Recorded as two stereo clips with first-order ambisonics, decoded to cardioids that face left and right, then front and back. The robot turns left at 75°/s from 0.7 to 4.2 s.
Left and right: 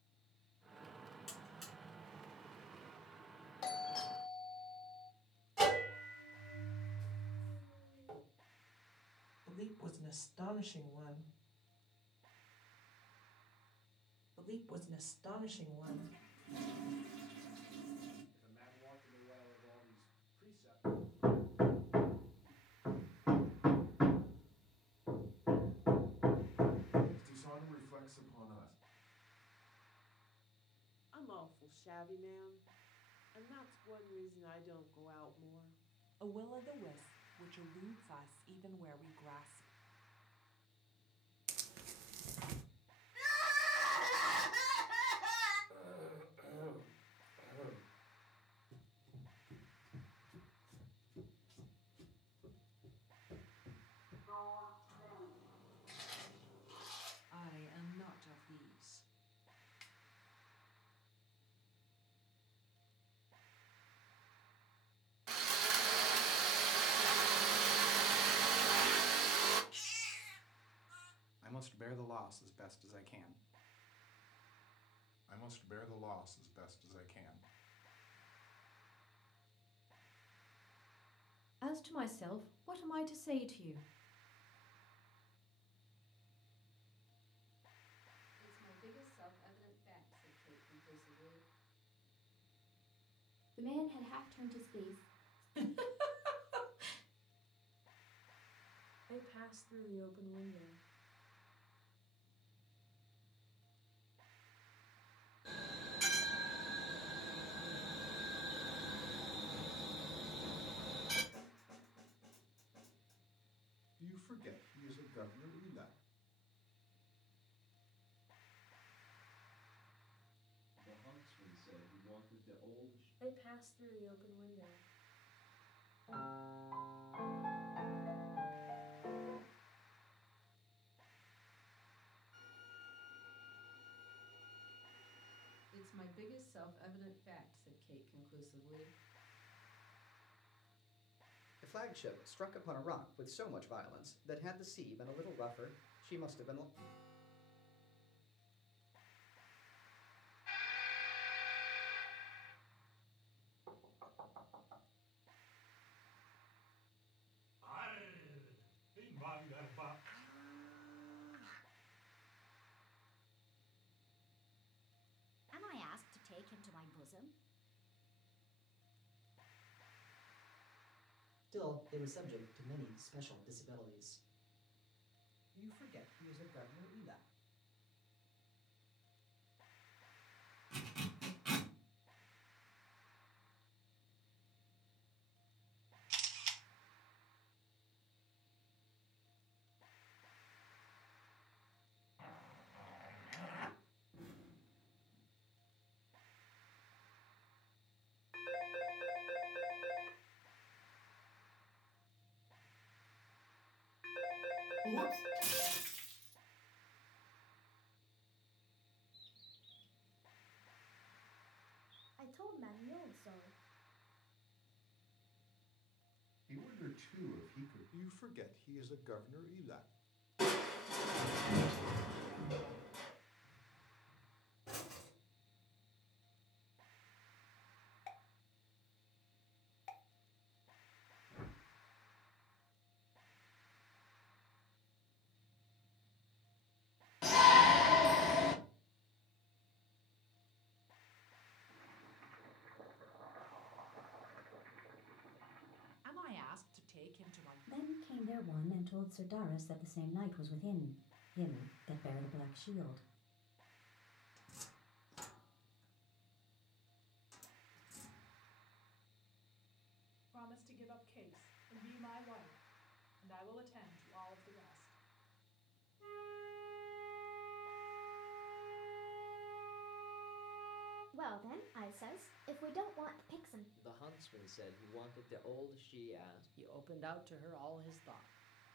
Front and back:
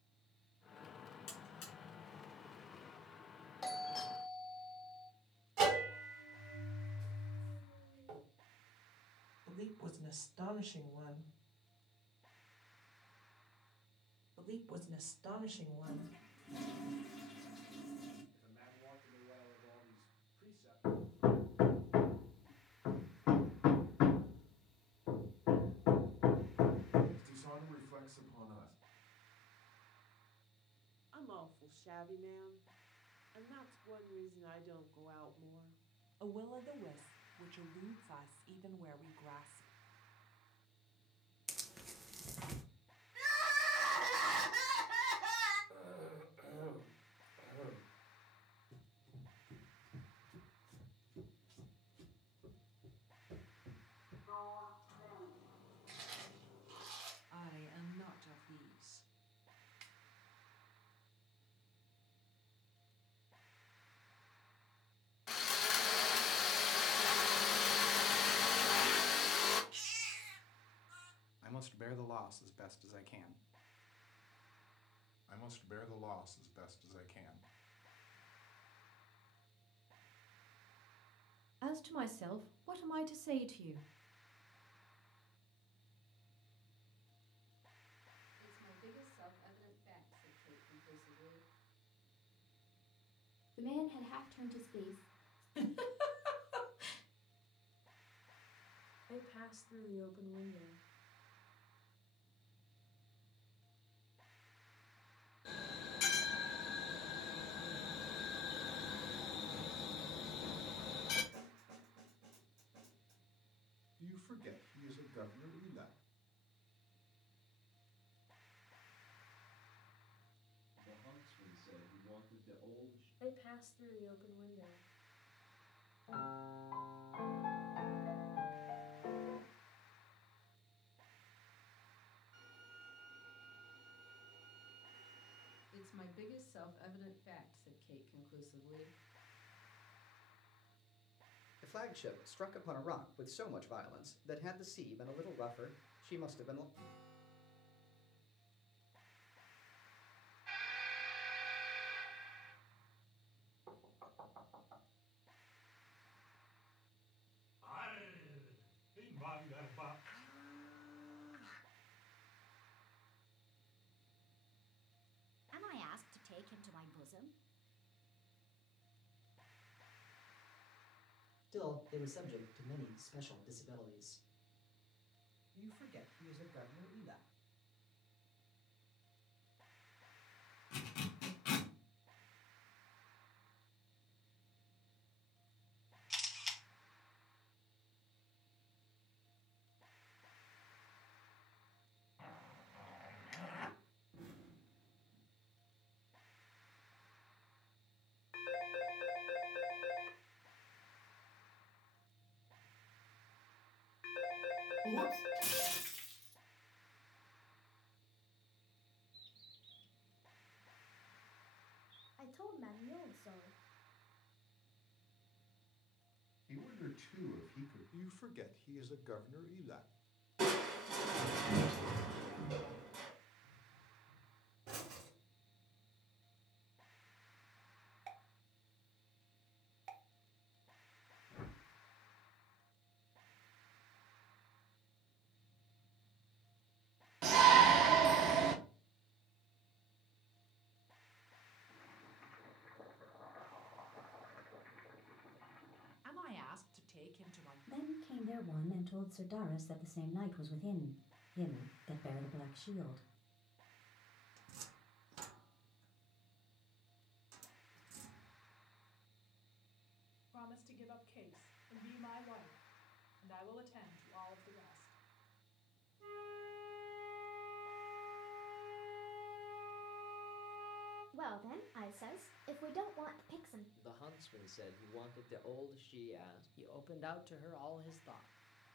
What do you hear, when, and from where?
1.3 s a buzzer: 15° left, 3 m; by 1.7 s 20° right, 3 m
3.6 s a doorbell: 80° left, 0.8 m; by 5.1 s 35° left, 0.8 m
5.6 s a bell: 165° right, 2 m
9.5 s a woman speaking: 170° left, 2 m
14.4 s a woman speaking: 160° right, 1.8 m
15.8 s a toilet flushing: 85° right, 1.2 m
18.3 s a man speaking: 175° left, 1.8 m
20.8 s hammering: 5° left, 0.9 m
27.1 s a man speaking: 175° left, 3 m
31.1 s a woman speaking: 145° left, 0.7 m
36.2 s a woman speaking: 145° right, 0.7 m
41.5 s tearing paper: 105° right, 0.6 m
43.1 s crying: 175° right, 1.2 m
45.7 s a cough: 140° right, 1.4 m
48.7 s running footsteps: 110° right, 1.7 m; by 54.2 s 170° left, 3 m
54.3 s a sliding door: 5° left, 1.4 m
55.9 s chewing: 165° left, 1.5 m
57.3 s a woman speaking: 155° left, 1.3 m
59.8 s a snare drum: 160° left, 0.6 m
65.3 s sawing: 55° right, 0.7 m
69.7 s a baby crying: 165° left, 1.4 m
71.4 s a man speaking: 10° left, 0.6 m
75.3 s a man speaking: 40° left, 0.8 m
81.6 s a woman speaking: 170° left, 0.7 m
88.4 s a woman speaking: 165° left, 3 m
93.6 s a woman speaking: 5° left, 0.9 m
95.5 s a giggle: 60° right, 1.8 m
99.1 s a woman speaking: 70° right, 1.4 m
105.5 s a bell: straight ahead, 1.5 m
111.3 s a snare drum: 170° left, 2.5 m
114.0 s a man speaking: 160° left, 1.6 m
120.8 s a man speaking: 170° right, 1.9 m
123.2 s a woman speaking: 10° left, 1.3 m
126.1 s a piano: 5° left, 1.1 m
132.3 s a violin: straight behind, 3.5 m
135.7 s a woman speaking: 25° right, 1.1 m
141.6 s a man speaking: 50° left, 0.7 m
146.7 s a guitar: 170° right, 3 m
150.5 s an alarm: 115° left, 0.9 m
153.7 s knocking: 120° right, 1.2 m
157.6 s singing: 100° right, 1.2 m
160.0 s a blender: 75° right, 0.9 m
165.5 s a woman speaking: straight behind, 0.5 m
171.5 s a man speaking: 55° right, 1.5 m
175.5 s a man speaking: 165° right, 2.5 m
180.7 s a zipper: 20° right, 1.0 m
186.1 s a camera shutter: 95° right, 0.8 m
192.2 s a zipper: 80° left, 1.3 m
194.1 s an explosion: 165° right, 1.4 m
198.3 s a phone ringing: 10° right, 1.0 m
204.8 s breaking glass: 110° right, 1.2 m
209.1 s a bird: 155° right, 2 m
212.2 s a woman speaking: 65° right, 0.9 m
216.5 s a man speaking: 50° right, 1.9 m
217.9 s a man speaking: 60° left, 0.5 m
220.4 s crushing: 165° left, 1.9 m
223.4 s a pop: straight behind, 2 m
228.1 s a pop: 135° left, 0.7 m
231.3 s a whoosh: 30° left, 1.2 m
237.2 s a shout: 145° left, 0.7 m
241.7 s boiling: 85° right, 1.0 m
246.0 s a woman speaking: 105° right, 0.7 m
247.7 s a woman speaking: 80° left, 0.7 m
254.4 s a cupboard door: 170° left, 0.6 m
260.3 s a woman speaking: 10° left, 1.3 m
266.0 s a flute: 155° left, 1.4 m
271.1 s a woman speaking: 135° right, 0.5 m
273.8 s a man speaking: 50° left, 0.6 m
276.6 s a man speaking: 45° right, 0.5 m